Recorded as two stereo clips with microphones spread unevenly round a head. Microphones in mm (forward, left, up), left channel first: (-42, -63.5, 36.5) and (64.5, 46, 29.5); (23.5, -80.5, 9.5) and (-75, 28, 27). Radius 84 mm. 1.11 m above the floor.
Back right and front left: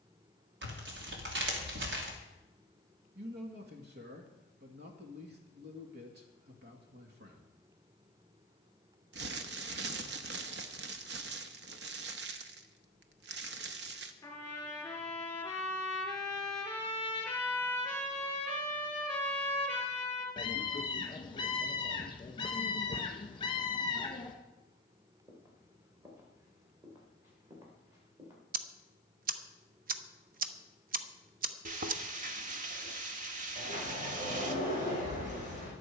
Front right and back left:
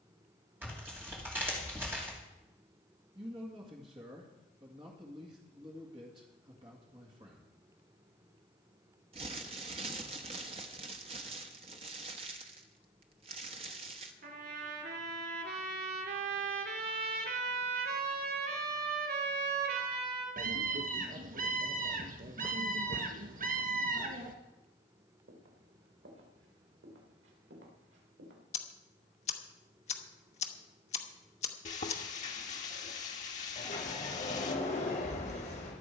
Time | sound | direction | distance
0.6 | tearing paper | 50° left | 3 m
3.1 | a man speaking | 65° left | 2.0 m
9.1 | crumpling | 75° left | 0.8 m
14.2 | a trumpet | 150° left | 3 m
20.4 | a scream | 165° left | 1.6 m
25.3 | footsteps | 125° left | 3.5 m
28.5 | ticking | 10° left | 0.9 m
31.6 | frying | 5° left | 1.1 m
33.5 | a sliding door | 5° left | 5.5 m